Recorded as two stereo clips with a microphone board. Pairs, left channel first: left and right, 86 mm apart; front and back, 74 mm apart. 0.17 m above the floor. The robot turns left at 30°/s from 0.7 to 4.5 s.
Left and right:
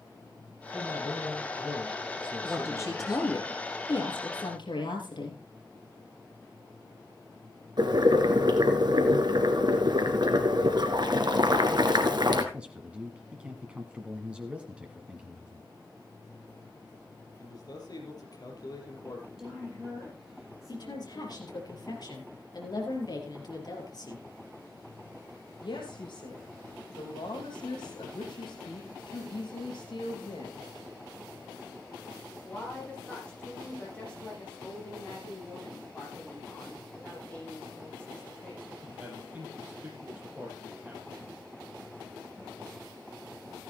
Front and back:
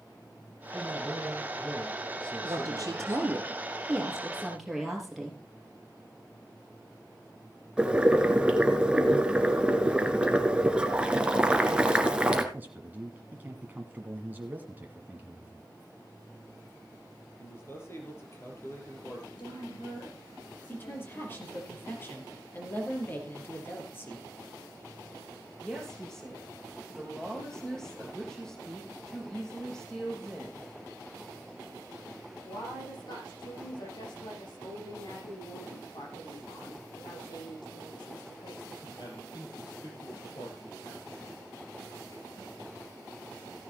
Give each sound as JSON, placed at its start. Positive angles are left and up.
{"t": 0.7, "sound": "a man speaking", "azimuth_deg": 125, "distance_m": 4.5}
{"t": 2.4, "sound": "a woman speaking", "azimuth_deg": 155, "distance_m": 5.0}
{"t": 7.8, "sound": "boiling", "azimuth_deg": -105, "distance_m": 1.7}
{"t": 12.5, "sound": "a man speaking", "azimuth_deg": -150, "distance_m": 1.2}
{"t": 17.4, "sound": "a man speaking", "azimuth_deg": 55, "distance_m": 4.5}
{"t": 19.3, "sound": "a woman speaking", "azimuth_deg": -5, "distance_m": 6.0}
{"t": 20.7, "sound": "a woman speaking", "azimuth_deg": 60, "distance_m": 4.0}
{"t": 25.6, "sound": "a woman speaking", "azimuth_deg": 80, "distance_m": 5.5}
{"t": 32.4, "sound": "a woman speaking", "azimuth_deg": 15, "distance_m": 9.5}
{"t": 38.8, "sound": "a man speaking", "azimuth_deg": -20, "distance_m": 6.0}